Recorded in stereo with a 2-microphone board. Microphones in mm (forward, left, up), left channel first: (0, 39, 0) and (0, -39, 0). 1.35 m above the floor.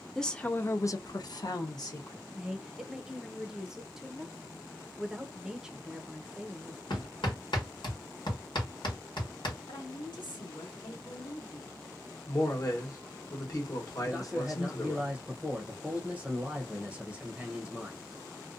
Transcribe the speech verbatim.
This, however, was a profound secret. Nay, it may even reduce it to nothing, without nature thereby failing. But I mean to see what they believe in. Moral is, will the people apply this lesson to their lives before the boldness and liveliness of his companion's mind.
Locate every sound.
0.1 s a woman speaking: 5° left (ahead or behind), 0.6 m; by 2.2 s 60° left (ahead or behind), 1.0 m
2.3 s a woman speaking: 10° right (ahead or behind), 0.7 m
6.9 s hammering: 85° left, 1.4 m
9.7 s a woman speaking: 75° left (ahead or behind), 1.5 m
12.3 s a man speaking: 45° left (ahead or behind), 1.1 m
14.0 s a man speaking: 10° right (ahead or behind), 0.8 m